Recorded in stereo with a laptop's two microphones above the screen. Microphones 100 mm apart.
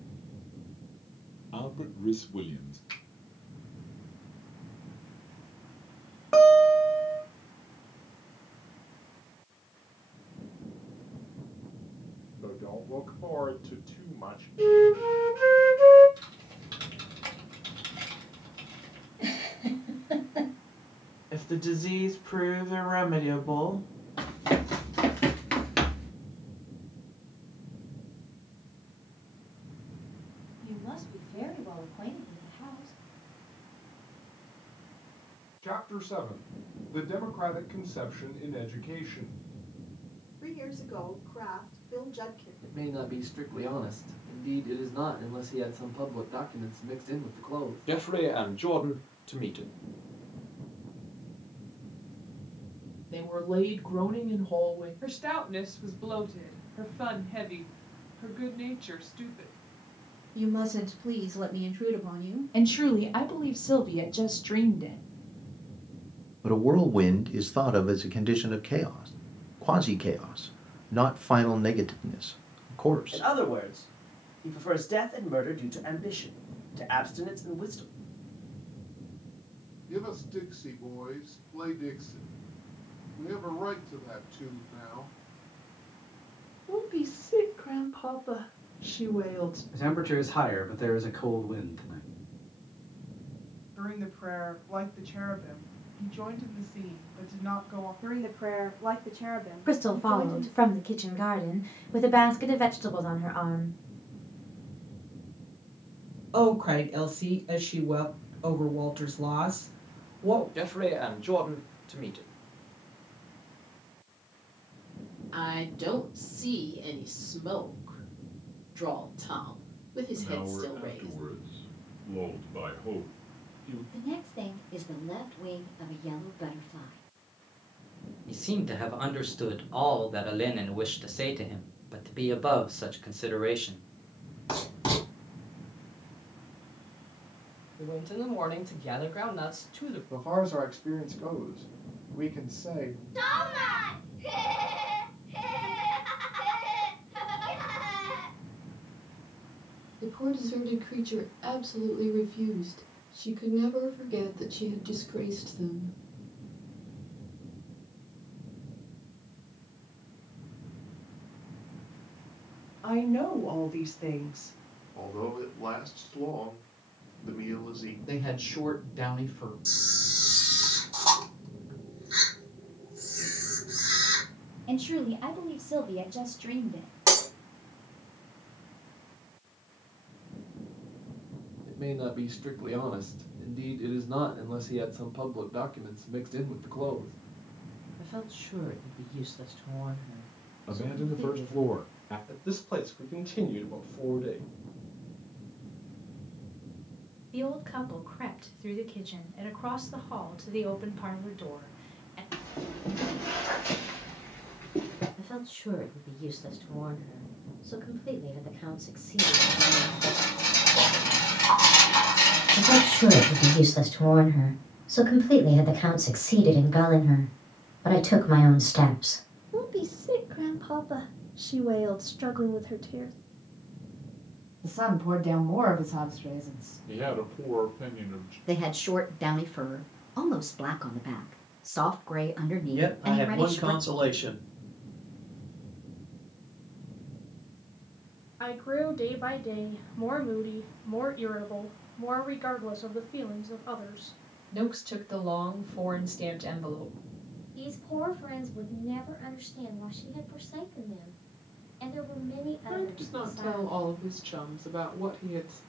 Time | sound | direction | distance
1.5 | a man speaking | 75° left (ahead or behind) | 0.5 m
2.9 | a finger snap | 45° left (ahead or behind) | 1.0 m
6.3 | a guitar | 5° left (ahead or behind) | 0.8 m
12.4 | a man speaking | 40° left (ahead or behind) | 0.8 m
14.6 | a flute | 25° right (ahead or behind) | 0.9 m
16.2 | typing on a keyboard | 40° right (ahead or behind) | 0.8 m
19.2 | a giggle | 40° right (ahead or behind) | 0.9 m
21.3 | a woman speaking | 40° left (ahead or behind) | 1.4 m
24.2 | running footsteps | 45° left (ahead or behind) | 1.8 m
30.6 | a woman speaking | 40° left (ahead or behind) | 1.7 m
35.6 | a man speaking | 50° left (ahead or behind) | 1.4 m
40.4 | a woman speaking | 40° left (ahead or behind) | 1.5 m
42.6 | a man speaking | 35° right (ahead or behind) | 1.1 m
47.9 | a man speaking | 70° left (ahead or behind) | 0.5 m
53.1 | a woman speaking | 20° left (ahead or behind) | 0.7 m
55.0 | a woman speaking | 5° right (ahead or behind) | 0.7 m
60.4 | a woman speaking | 30° right (ahead or behind) | 0.7 m
62.5 | a woman speaking | 45° left (ahead or behind) | 0.8 m
66.4 | a man speaking | 10° right (ahead or behind) | 0.5 m
73.1 | a man speaking | 50° left (ahead or behind) | 1.6 m
79.9 | a man speaking | 15° left (ahead or behind) | 1.0 m
86.7 | a woman speaking | 25° left (ahead or behind) | 1.1 m
89.7 | a man speaking | 30° left (ahead or behind) | 1.5 m
93.8 | a woman speaking | 5° right (ahead or behind) | 1.2 m
98.0 | a woman speaking | 30° right (ahead or behind) | 0.6 m
99.7 | a woman speaking | 25° left (ahead or behind) | 0.8 m
106.3 | a woman speaking | 65° right (ahead or behind) | 1.1 m
110.5 | a man speaking | centre (ahead or behind) | 0.6 m
115.3 | a woman speaking | 45° right (ahead or behind) | 1.0 m
120.2 | a man speaking | 20° right (ahead or behind) | 0.8 m
123.9 | a woman speaking | 40° left (ahead or behind) | 0.9 m
128.3 | a man speaking | 5° right (ahead or behind) | 0.6 m
134.5 | writing | 50° left (ahead or behind) | 1.6 m
137.8 | a man speaking | 40° left (ahead or behind) | 1.7 m
140.1 | a man speaking | 5° right (ahead or behind) | 0.8 m
143.2 | laughter | centre (ahead or behind) | 0.9 m
150.0 | a woman speaking | 45° right (ahead or behind) | 0.9 m
162.8 | a woman speaking | 35° left (ahead or behind) | 1.5 m
164.9 | a man speaking | 50° left (ahead or behind) | 1.2 m
168.1 | a woman speaking | 45° left (ahead or behind) | 1.5 m
169.7 | a camera shutter | 60° right (ahead or behind) | 1.1 m
174.7 | a woman speaking | 60° right (ahead or behind) | 0.7 m
177.1 | breaking glass | 30° right (ahead or behind) | 1.2 m
181.7 | a man speaking | 55° right (ahead or behind) | 1.0 m
188.0 | a woman speaking | 55° right (ahead or behind) | 0.6 m
190.7 | a man speaking | 15° left (ahead or behind) | 0.5 m
192.3 | a man speaking | 10° left (ahead or behind) | 0.6 m
197.3 | a woman speaking | 5° right (ahead or behind) | 0.7 m
202.3 | footsteps | 25° left (ahead or behind) | 1.7 m
205.2 | a woman speaking | 10° left (ahead or behind) | 0.6 m
209.2 | dripping | 35° left (ahead or behind) | 1.4 m
212.6 | a woman speaking | 45° left (ahead or behind) | 1.6 m
219.5 | a woman speaking | 40° right (ahead or behind) | 0.6 m
224.6 | a woman speaking | 65° right (ahead or behind) | 1.2 m
226.9 | a man speaking | 25° right (ahead or behind) | 0.5 m
228.5 | a woman speaking | centre (ahead or behind) | 0.5 m
232.7 | a man speaking | 45° right (ahead or behind) | 0.7 m
238.4 | a woman speaking | 30° left (ahead or behind) | 0.7 m
244.5 | a woman speaking | 50° right (ahead or behind) | 1.4 m
247.6 | a woman speaking | 60° left (ahead or behind) | 1.5 m
252.7 | a woman speaking | 60° right (ahead or behind) | 0.8 m